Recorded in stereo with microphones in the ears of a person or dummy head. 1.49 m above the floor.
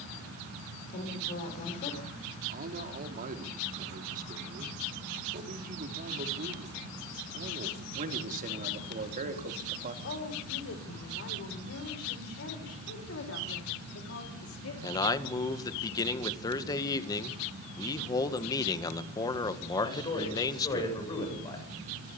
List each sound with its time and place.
0.9 s a woman speaking: 50° left (ahead or behind), 6 m; by 2.0 s 45° left (ahead or behind), 5.5 m
2.5 s a man speaking: 50° right (ahead or behind), 2.5 m
7.9 s a man speaking: 45° right (ahead or behind), 3.5 m
10.0 s a woman speaking: 65° left (ahead or behind), 4.5 m
12.9 s a woman speaking: 75° left (ahead or behind), 4 m
14.8 s a man speaking: 20° left (ahead or behind), 1.8 m
19.8 s a man speaking: 25° left (ahead or behind), 7 m